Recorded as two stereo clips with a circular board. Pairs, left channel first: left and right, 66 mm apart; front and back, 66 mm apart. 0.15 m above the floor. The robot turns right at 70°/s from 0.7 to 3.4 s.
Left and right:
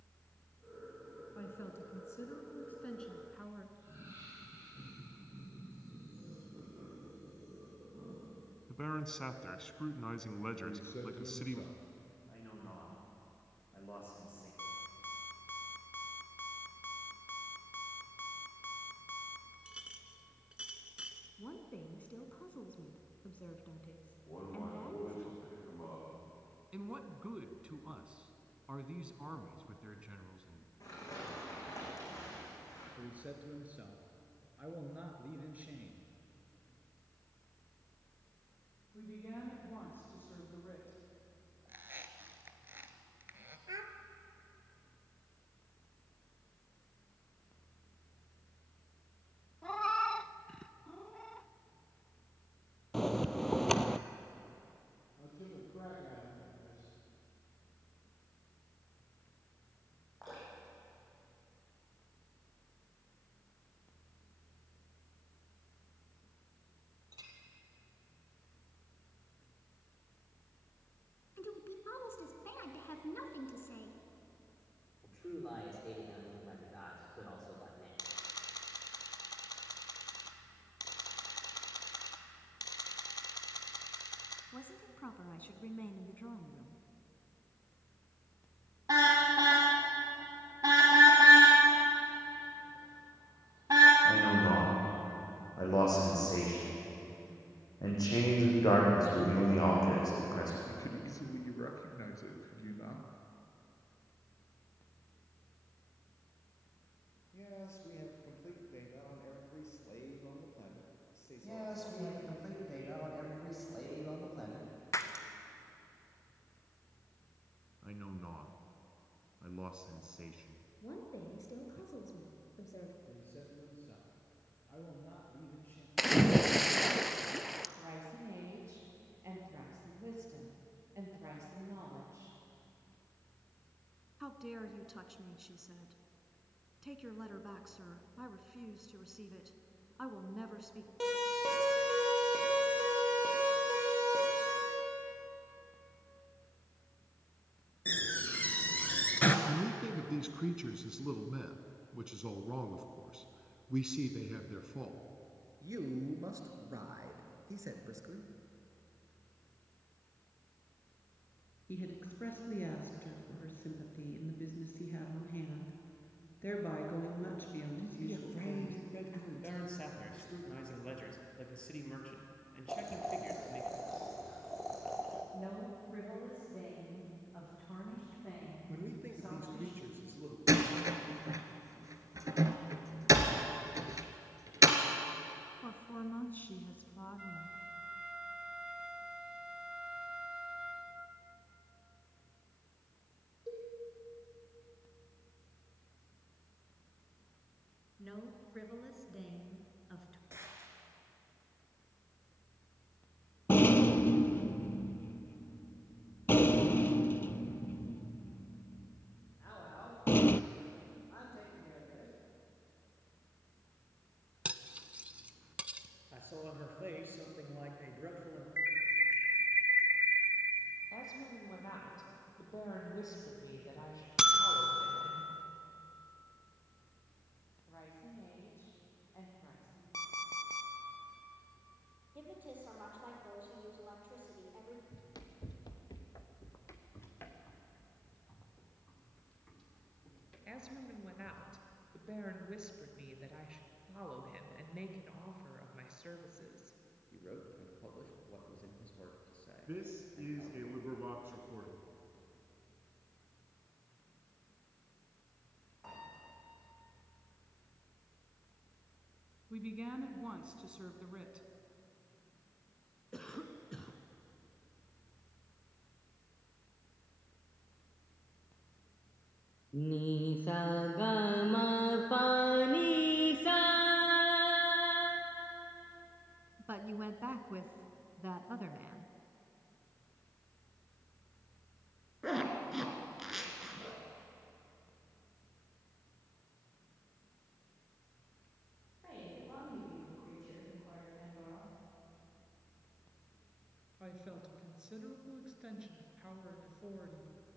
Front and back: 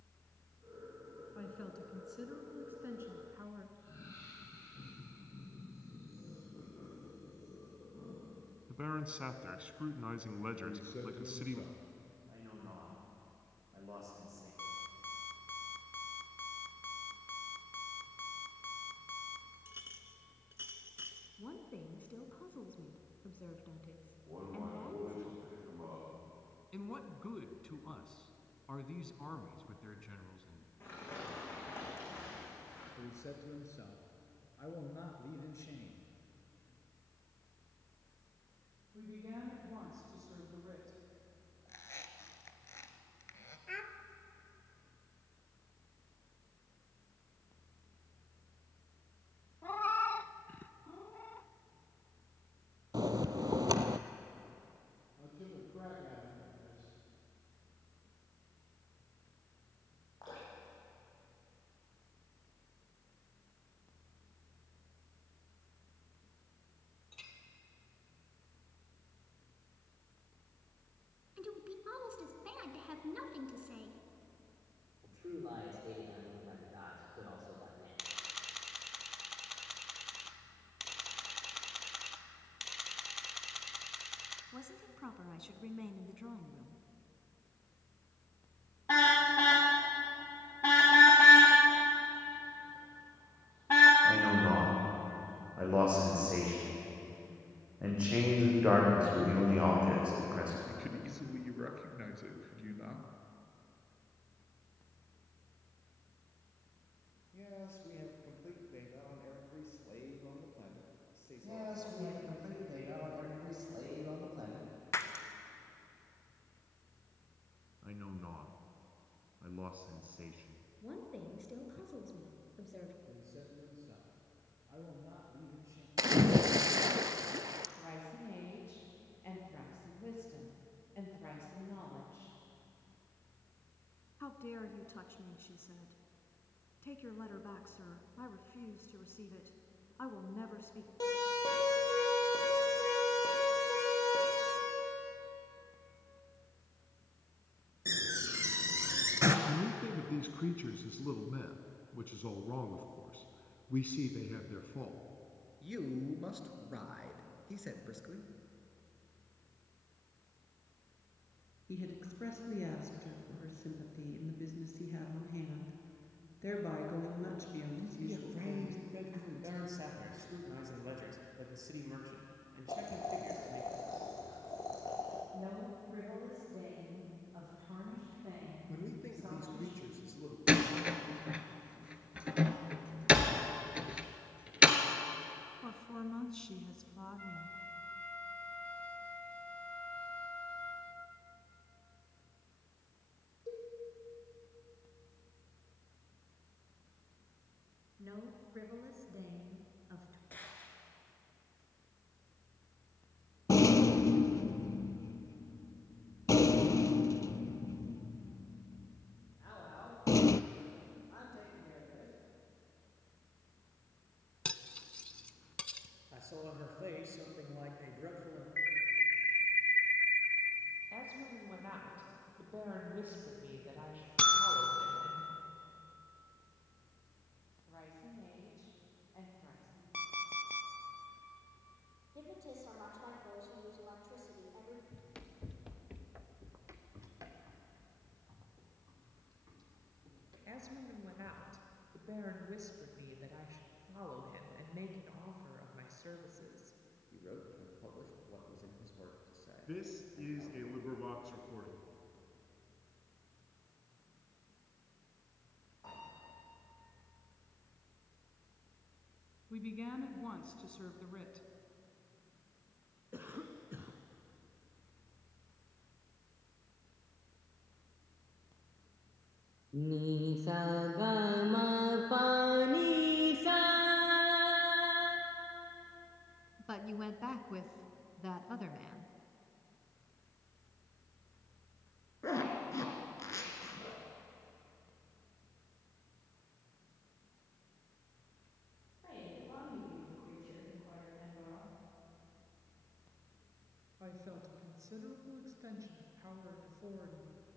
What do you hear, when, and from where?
1.4 s a woman speaking: 45° left, 1.4 m; by 3.6 s 170° right, 1.4 m
3.8 s laughter: 35° right, 5.5 m
8.7 s a man speaking: 160° left, 1.0 m
10.6 s a man speaking: 45° left, 2.5 m
12.3 s a man speaking: 145° left, 8.5 m
14.6 s an alarm clock: 45° left, 1.3 m
19.6 s a clink: 155° right, 1.3 m
21.4 s a woman speaking: 45° left, 1.6 m
24.3 s a man speaking: 140° left, 8 m
26.7 s a man speaking: 55° right, 1.4 m
30.8 s crumpling: 55° left, 9 m
33.0 s a man speaking: 25° right, 2 m
38.9 s a woman speaking: 150° left, 7 m
41.6 s a squeak: 40° right, 1.3 m
43.7 s a child speaking: 80° right, 1.6 m
49.6 s a cat meowing: 20° left, 0.6 m
52.9 s a bell: 175° left, 0.8 m
55.2 s a man speaking: 55° left, 4 m
60.2 s dripping: 5° left, 7.5 m
67.1 s a clink: 80° right, 2.5 m
71.4 s a woman speaking: 120° left, 1.8 m
75.0 s a man speaking: 170° left, 9.5 m
78.0 s a camera shutter: 95° left, 1.1 m
84.5 s a woman speaking: 110° left, 1.4 m
88.9 s a car horn: 55° right, 6.5 m
94.0 s a man speaking: 110° left, 7 m
100.7 s a man speaking: 95° left, 2.5 m
107.3 s a man speaking: 50° left, 3.5 m
111.4 s a man speaking: straight behind, 8 m
114.9 s breaking glass: 45° left, 1.9 m
117.8 s a man speaking: 150° right, 1.2 m
120.8 s a woman speaking: 90° left, 3 m
123.1 s a man speaking: 150° left, 3 m
126.0 s a splash: straight behind, 0.7 m
127.8 s a woman speaking: 50° right, 4 m
134.2 s a woman speaking: 10° right, 1.5 m
141.0 s a siren: 5° right, 5 m; by 144.6 s 40° right, 5.5 m
147.8 s a door slam: 150° left, 1.4 m
149.5 s a man speaking: 20° right, 1.3 m
155.6 s a man speaking: 95° right, 2 m
161.7 s a woman speaking: 35° left, 2.5 m
167.8 s a man speaking: 140° left, 3.5 m
169.3 s a man speaking: 165° left, 3.5 m
172.7 s boiling: 5° left, 3 m
175.3 s a woman speaking: 155° left, 7 m
178.7 s a man speaking: 35° right, 3.5 m
180.5 s a door slam: 110° right, 1.4 m
185.6 s a woman speaking: 70° left, 1.4 m
187.2 s a flute: 30° right, 0.9 m
193.5 s a cowbell: 5° right, 5.5 m
198.0 s a woman speaking: 175° right, 2.5 m
200.3 s a gunshot: 55° right, 2 m
203.5 s a rattle: 35° left, 0.6 m
209.4 s a man speaking: 35° left, 8 m
214.4 s cutlery clinking: 50° right, 0.7 m
216.1 s a man speaking: 145° right, 3.5 m
218.6 s an alarm: 45° right, 3 m
220.9 s a woman speaking: 115° left, 4.5 m
224.2 s a buzzer: 30° right, 1.2 m
227.7 s a woman speaking: 35° left, 6.5 m
229.9 s an alarm clock: 120° left, 1.5 m
232.2 s a woman speaking: 155° right, 5 m
234.9 s running footsteps: 70° left, 2.5 m; by 241.4 s 175° left, 8.5 m
240.5 s a woman speaking: 165° right, 2.5 m
247.1 s a man speaking: 20° left, 2.5 m
249.7 s a man speaking: 95° right, 1.8 m
255.8 s a piano: 5° left, 9 m
259.5 s a woman speaking: 45° right, 1.6 m
263.1 s a cough: 165° left, 1.4 m
269.7 s singing: 150° left, 1.8 m
276.6 s a woman speaking: 105° right, 1.1 m
282.2 s a zipper: 5° right, 2.5 m
289.0 s a woman speaking: 5° left, 9.5 m
294.0 s a woman speaking: 165° right, 2.5 m